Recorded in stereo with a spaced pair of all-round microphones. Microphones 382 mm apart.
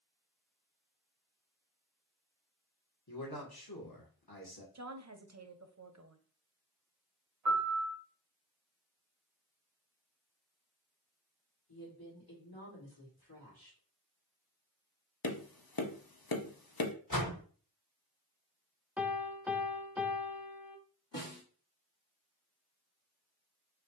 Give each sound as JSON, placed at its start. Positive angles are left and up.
{"t": 3.1, "sound": "a man speaking", "side_deg": 80, "distance_m": 1.7}
{"t": 4.8, "sound": "a woman speaking", "side_deg": -50, "distance_m": 0.7}
{"t": 7.5, "sound": "a piano", "side_deg": -55, "distance_m": 1.7}
{"t": 11.7, "sound": "a woman speaking", "side_deg": 85, "distance_m": 3.0}
{"t": 15.2, "sound": "tapping", "side_deg": 75, "distance_m": 0.8}
{"t": 17.1, "sound": "a door slam", "side_deg": 60, "distance_m": 1.2}
{"t": 19.0, "sound": "a piano", "side_deg": -5, "distance_m": 0.6}
{"t": 21.1, "sound": "a snare drum", "side_deg": 65, "distance_m": 1.6}